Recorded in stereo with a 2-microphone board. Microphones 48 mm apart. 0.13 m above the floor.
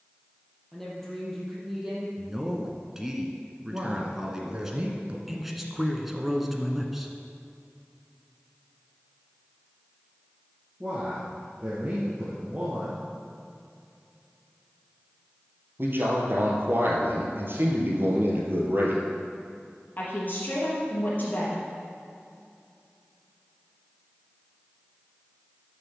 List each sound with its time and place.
0.7 s a woman speaking: 10° left (ahead or behind), 3.5 m; by 2.1 s 5° right (ahead or behind), 4.5 m
2.2 s a man speaking: 10° right (ahead or behind), 1.3 m
3.7 s a man speaking: 30° right (ahead or behind), 1.6 m
5.3 s a man speaking: 5° right (ahead or behind), 1.2 m
10.8 s a man speaking: 25° right (ahead or behind), 2.5 m
15.8 s a man speaking: 50° right (ahead or behind), 2.5 m
20.0 s a woman speaking: 40° left (ahead or behind), 3.5 m